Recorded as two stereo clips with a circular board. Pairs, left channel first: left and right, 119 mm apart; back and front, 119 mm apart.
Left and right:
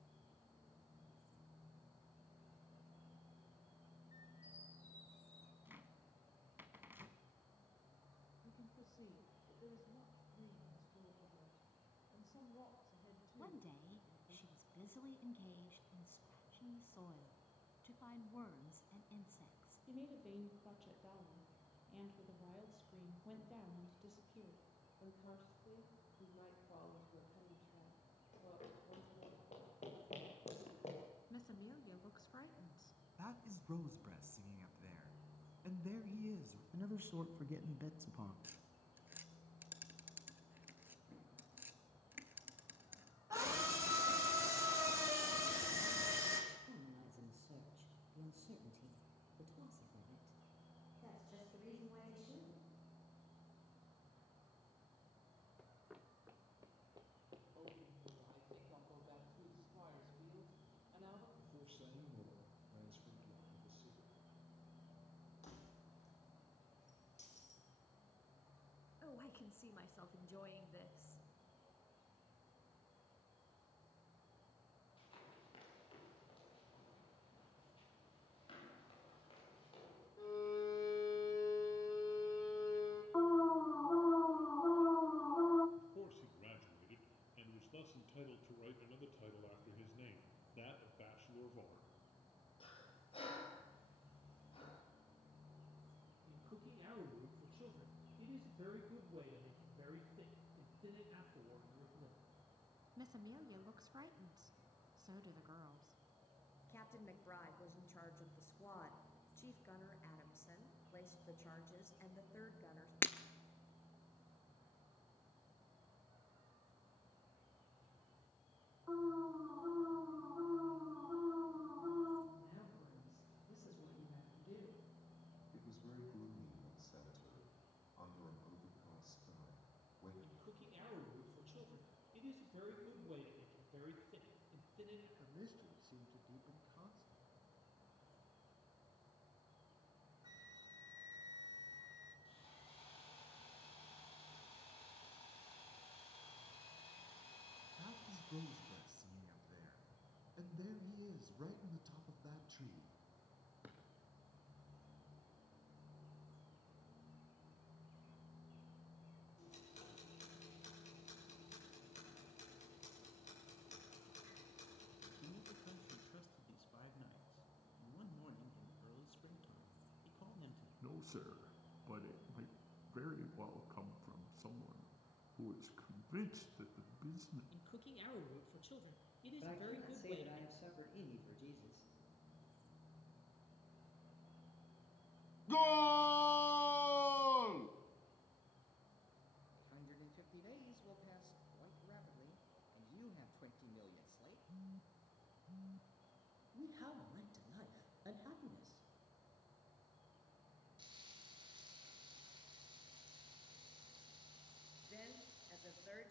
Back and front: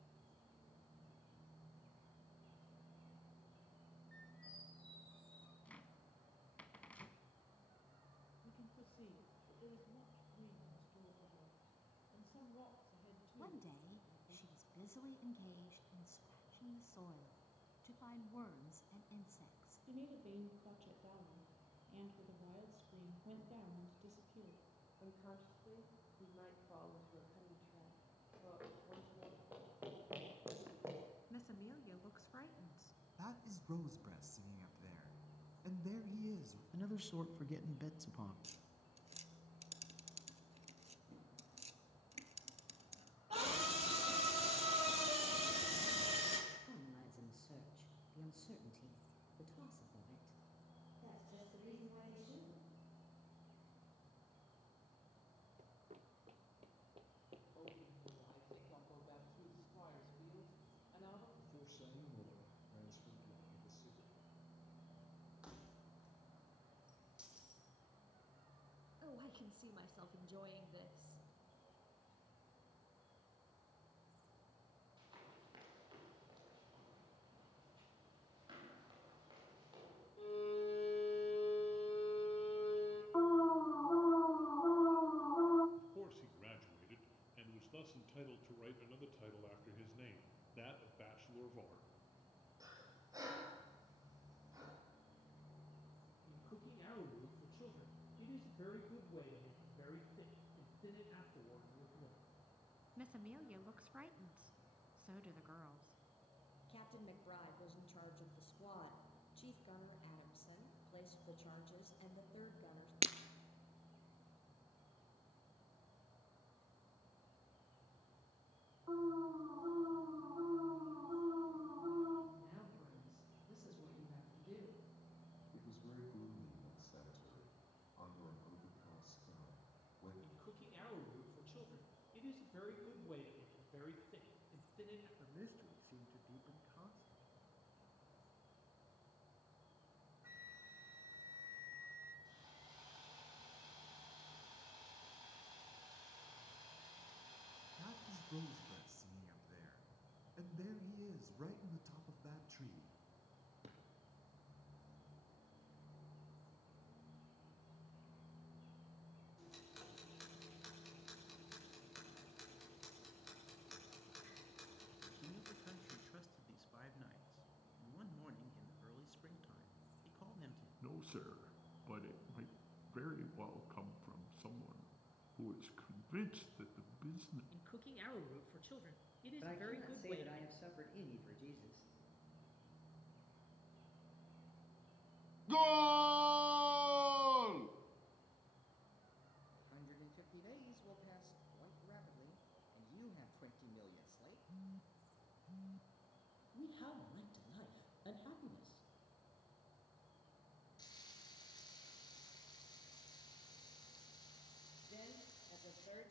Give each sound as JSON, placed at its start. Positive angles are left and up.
{"t": 4.1, "sound": "a squeak", "azimuth_deg": 100, "distance_m": 2.0}
{"t": 5.7, "sound": "a cupboard door", "azimuth_deg": -125, "distance_m": 1.2}
{"t": 8.4, "sound": "a woman speaking", "azimuth_deg": 145, "distance_m": 4.0}
{"t": 13.4, "sound": "a woman speaking", "azimuth_deg": 140, "distance_m": 1.4}
{"t": 19.9, "sound": "a woman speaking", "azimuth_deg": -5, "distance_m": 4.5}
{"t": 25.0, "sound": "a woman speaking", "azimuth_deg": 100, "distance_m": 5.5}
{"t": 28.3, "sound": "running footsteps", "azimuth_deg": 80, "distance_m": 7.5}
{"t": 31.3, "sound": "a woman speaking", "azimuth_deg": 125, "distance_m": 1.6}
{"t": 33.2, "sound": "a man speaking", "azimuth_deg": -35, "distance_m": 1.3}
{"t": 36.7, "sound": "a man speaking", "azimuth_deg": -85, "distance_m": 1.0}
{"t": 38.4, "sound": "tapping", "azimuth_deg": -20, "distance_m": 0.9}
{"t": 43.3, "sound": "a scream", "azimuth_deg": -30, "distance_m": 6.5}
{"t": 46.5, "sound": "a woman speaking", "azimuth_deg": -95, "distance_m": 3.0}
{"t": 51.0, "sound": "a woman speaking", "azimuth_deg": -5, "distance_m": 8.0}
{"t": 55.6, "sound": "running footsteps", "azimuth_deg": 10, "distance_m": 0.8}
{"t": 57.5, "sound": "a woman speaking", "azimuth_deg": -130, "distance_m": 6.0}
{"t": 61.4, "sound": "a man speaking", "azimuth_deg": -120, "distance_m": 4.0}
{"t": 65.4, "sound": "keys jangling", "azimuth_deg": 80, "distance_m": 4.5}
{"t": 69.0, "sound": "a woman speaking", "azimuth_deg": 25, "distance_m": 1.7}
{"t": 75.0, "sound": "running footsteps", "azimuth_deg": 50, "distance_m": 9.0}
{"t": 80.2, "sound": "a violin", "azimuth_deg": 150, "distance_m": 2.5}
{"t": 83.1, "sound": "an alarm", "azimuth_deg": 140, "distance_m": 0.7}
{"t": 85.8, "sound": "a man speaking", "azimuth_deg": 95, "distance_m": 3.0}
{"t": 92.6, "sound": "breathing", "azimuth_deg": 55, "distance_m": 4.0}
{"t": 96.3, "sound": "a man speaking", "azimuth_deg": -130, "distance_m": 2.5}
{"t": 103.0, "sound": "a woman speaking", "azimuth_deg": -75, "distance_m": 1.4}
{"t": 106.7, "sound": "a woman speaking", "azimuth_deg": 155, "distance_m": 2.5}
{"t": 113.0, "sound": "breaking glass", "azimuth_deg": 20, "distance_m": 0.8}
{"t": 118.9, "sound": "an alarm", "azimuth_deg": -25, "distance_m": 1.6}
{"t": 122.3, "sound": "a woman speaking", "azimuth_deg": 85, "distance_m": 8.0}
{"t": 125.5, "sound": "a man speaking", "azimuth_deg": 140, "distance_m": 7.5}
{"t": 130.2, "sound": "a man speaking", "azimuth_deg": -105, "distance_m": 5.0}
{"t": 135.2, "sound": "a man speaking", "azimuth_deg": -65, "distance_m": 2.0}
{"t": 140.2, "sound": "a flute", "azimuth_deg": -60, "distance_m": 1.8}
{"t": 142.2, "sound": "sawing", "azimuth_deg": 55, "distance_m": 7.5}
{"t": 147.8, "sound": "a man speaking", "azimuth_deg": -55, "distance_m": 2.0}
{"t": 153.6, "sound": "a drawer", "azimuth_deg": -15, "distance_m": 3.0}
{"t": 159.4, "sound": "ticking", "azimuth_deg": 90, "distance_m": 8.5}
{"t": 165.1, "sound": "a man speaking", "azimuth_deg": 85, "distance_m": 2.5}
{"t": 170.8, "sound": "a man speaking", "azimuth_deg": -70, "distance_m": 1.4}
{"t": 177.5, "sound": "a man speaking", "azimuth_deg": 105, "distance_m": 2.0}
{"t": 179.4, "sound": "a man speaking", "azimuth_deg": 100, "distance_m": 3.0}
{"t": 185.5, "sound": "a shout", "azimuth_deg": 55, "distance_m": 1.0}
{"t": 189.5, "sound": "a man speaking", "azimuth_deg": 135, "distance_m": 2.0}
{"t": 194.5, "sound": "a phone buzzing", "azimuth_deg": -85, "distance_m": 0.7}
{"t": 196.5, "sound": "a man speaking", "azimuth_deg": -145, "distance_m": 3.0}
{"t": 200.8, "sound": "frying", "azimuth_deg": -130, "distance_m": 3.0}
{"t": 204.9, "sound": "a woman speaking", "azimuth_deg": 175, "distance_m": 3.0}